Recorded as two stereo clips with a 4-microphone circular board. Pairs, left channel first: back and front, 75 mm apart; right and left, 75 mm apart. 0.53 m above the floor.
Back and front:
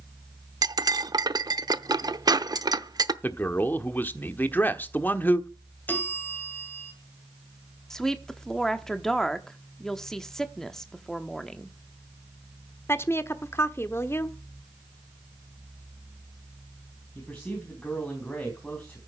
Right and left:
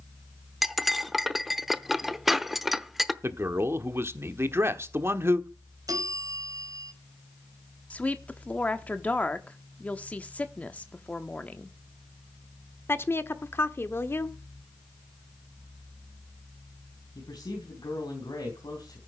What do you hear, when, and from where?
0.6 s cutlery clinking: 5° left, 0.7 m
3.2 s a man speaking: 130° left, 1.2 m
5.9 s a bell: 120° left, 3 m
7.9 s a woman speaking: 110° right, 1.0 m
12.9 s a woman speaking: 135° right, 1.0 m
17.1 s a man speaking: 105° right, 4.5 m